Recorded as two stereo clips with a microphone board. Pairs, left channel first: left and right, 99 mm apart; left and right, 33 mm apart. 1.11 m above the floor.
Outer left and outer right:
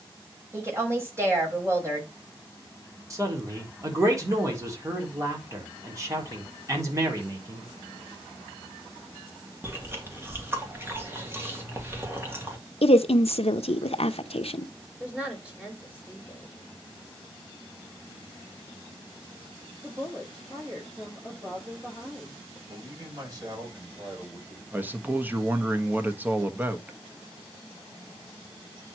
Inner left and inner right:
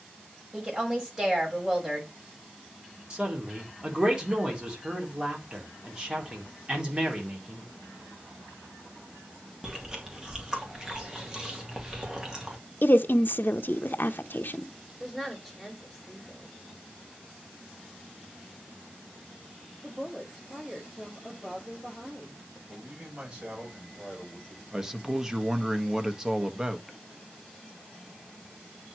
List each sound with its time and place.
0.5 s a woman speaking: 25° right (ahead or behind), 5 m
3.1 s a man speaking: 30° right (ahead or behind), 4 m
9.6 s chewing: 20° right (ahead or behind), 2.5 m
12.8 s a woman speaking: 75° left (ahead or behind), 0.7 m
15.0 s a woman speaking: 10° right (ahead or behind), 4 m
19.8 s a woman speaking: 30° right (ahead or behind), 6.5 m
22.7 s a man speaking: 35° right (ahead or behind), 6.5 m
24.7 s a man speaking: 15° right (ahead or behind), 1.2 m